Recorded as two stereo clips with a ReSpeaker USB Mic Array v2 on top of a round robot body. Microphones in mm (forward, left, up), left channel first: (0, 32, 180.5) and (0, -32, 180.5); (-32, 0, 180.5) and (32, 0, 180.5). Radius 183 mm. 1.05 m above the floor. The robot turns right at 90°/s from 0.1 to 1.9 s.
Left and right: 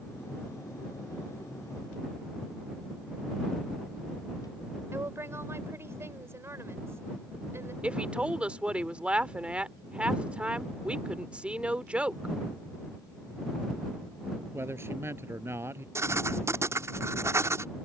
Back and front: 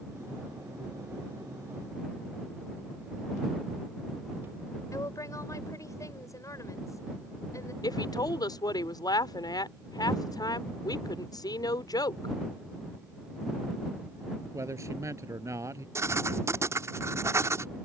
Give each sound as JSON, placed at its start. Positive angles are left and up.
{"t": 4.9, "sound": "a woman speaking", "azimuth_deg": -140}
{"t": 7.8, "sound": "a woman speaking", "azimuth_deg": -165}
{"t": 14.5, "sound": "a man speaking", "azimuth_deg": -40}
{"t": 15.9, "sound": "writing", "azimuth_deg": -45}